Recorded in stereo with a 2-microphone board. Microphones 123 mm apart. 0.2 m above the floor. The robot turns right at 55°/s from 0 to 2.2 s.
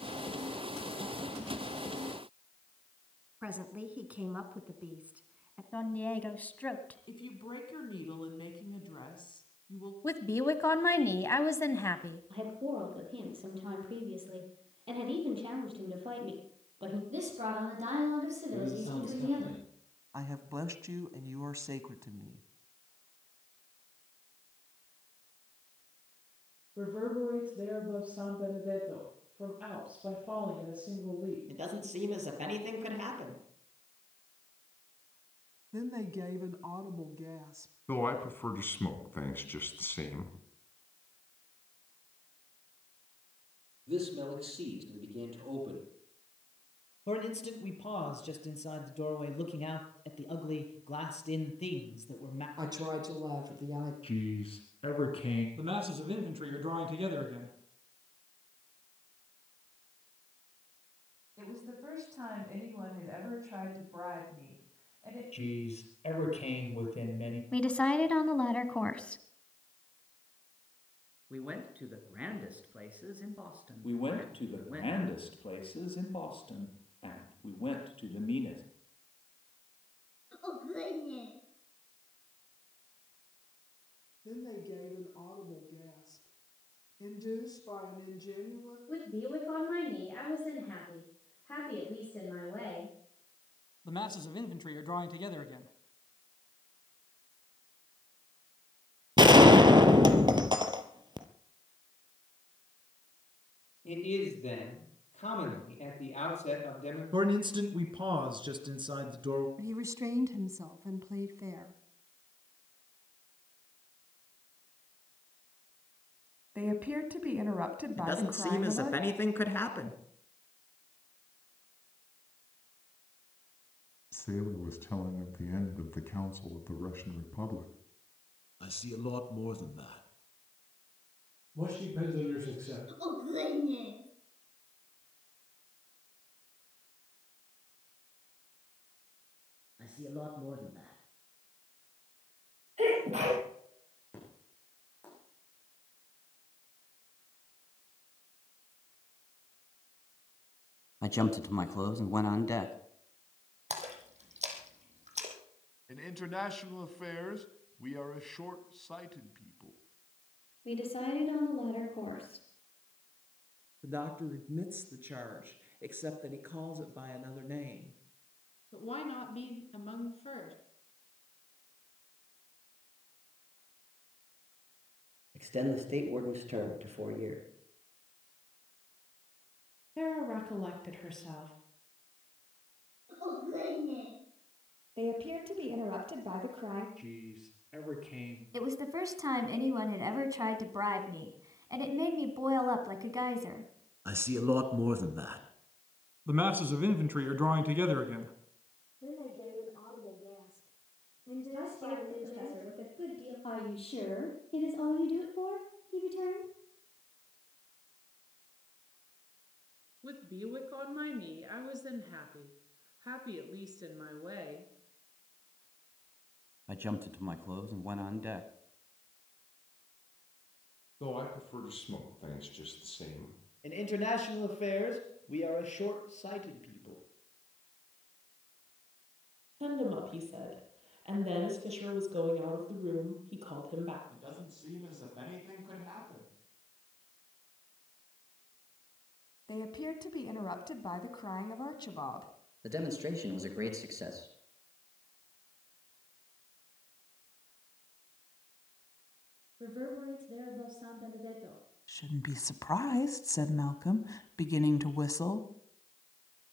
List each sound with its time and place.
3.4 s a woman speaking: 15° right (ahead or behind), 2 m
5.7 s a woman speaking: 15° left (ahead or behind), 1.5 m
7.1 s a woman speaking: 40° left (ahead or behind), 2 m
10.0 s a woman speaking: 25° left (ahead or behind), 1.1 m
12.3 s a woman speaking: 45° right (ahead or behind), 6 m
17.1 s a woman speaking: 75° right (ahead or behind), 7 m
18.5 s a man speaking: 80° left, 8 m
20.1 s a woman speaking: 25° right (ahead or behind), 1.0 m
26.8 s a woman speaking: 10° right (ahead or behind), 6 m
31.5 s a man speaking: 70° right (ahead or behind), 5 m
35.7 s a woman speaking: 25° right (ahead or behind), 1.1 m
37.9 s a man speaking: 15° left (ahead or behind), 2 m
43.9 s a man speaking: 60° right (ahead or behind), 7.5 m
47.1 s a man speaking: 65° left (ahead or behind), 4 m
52.6 s a woman speaking: 35° right (ahead or behind), 4 m
54.0 s a man speaking: 55° left (ahead or behind), 2 m
55.6 s a man speaking: 55° right (ahead or behind), 2.5 m
61.4 s a woman speaking: 25° right (ahead or behind), 9 m
65.3 s a man speaking: 65° left (ahead or behind), 5.5 m
67.5 s a woman speaking: 10° left (ahead or behind), 1.2 m
71.3 s a man speaking: 10° right (ahead or behind), 3 m
73.8 s a man speaking: 50° left (ahead or behind), 3.5 m
80.3 s a woman speaking: 5° left (ahead or behind), 2 m
84.2 s a woman speaking: 35° left (ahead or behind), 5 m
88.9 s a woman speaking: 20° left (ahead or behind), 8.5 m
93.8 s a man speaking: 40° left (ahead or behind), 1.3 m
99.2 s a gunshot: 40° right (ahead or behind), 1.1 m
103.8 s a man speaking: 75° left (ahead or behind), 6.5 m
107.1 s a man speaking: 45° right (ahead or behind), 2 m
109.6 s a woman speaking: 25° right (ahead or behind), 1.3 m
116.5 s a woman speaking: 15° right (ahead or behind), 1.4 m
118.0 s a man speaking: 20° left (ahead or behind), 2 m
124.1 s a man speaking: 20° left (ahead or behind), 1.5 m
128.6 s a man speaking: 55° left (ahead or behind), 1.7 m
131.6 s a man speaking: 25° right (ahead or behind), 6 m
132.9 s a woman speaking: 65° right (ahead or behind), 3 m
139.8 s a man speaking: 10° right (ahead or behind), 2.5 m
142.8 s a sneeze: 70° right (ahead or behind), 7 m
144.1 s an explosion: 15° left (ahead or behind), 8 m
151.0 s a man speaking: 25° left (ahead or behind), 1.2 m
153.7 s a splash: 70° right (ahead or behind), 2.5 m
155.9 s a man speaking: centre (ahead or behind), 1.3 m
160.7 s a woman speaking: 55° left (ahead or behind), 4.5 m
163.8 s a woman speaking: 20° right (ahead or behind), 3 m
168.7 s a woman speaking: 60° left (ahead or behind), 3.5 m
175.3 s a man speaking: 70° right (ahead or behind), 4 m
180.0 s a woman speaking: 5° left (ahead or behind), 4 m
183.1 s a woman speaking: 75° right (ahead or behind), 4.5 m
185.0 s a woman speaking: 50° right (ahead or behind), 5.5 m
187.0 s a man speaking: 5° right (ahead or behind), 3.5 m
188.5 s a woman speaking: 30° right (ahead or behind), 1.9 m
194.1 s a man speaking: 20° right (ahead or behind), 2.0 m
196.3 s a man speaking: 15° right (ahead or behind), 1.5 m
199.0 s a woman speaking: 30° left (ahead or behind), 10 m
201.5 s a woman speaking: 55° right (ahead or behind), 4 m
203.4 s a woman speaking: 60° left (ahead or behind), 4.5 m
210.0 s a woman speaking: 30° right (ahead or behind), 2.5 m
216.7 s a man speaking: 20° right (ahead or behind), 1.0 m
221.0 s a man speaking: 50° left (ahead or behind), 5 m
223.6 s a man speaking: 75° left (ahead or behind), 4 m
229.6 s a woman speaking: 60° right (ahead or behind), 6 m
234.1 s a man speaking: 50° right (ahead or behind), 7.5 m
239.5 s a woman speaking: 35° left (ahead or behind), 1.8 m
242.6 s a man speaking: 30° right (ahead or behind), 3.5 m
249.6 s a woman speaking: 40° right (ahead or behind), 3 m
251.9 s a woman speaking: 30° left (ahead or behind), 1.1 m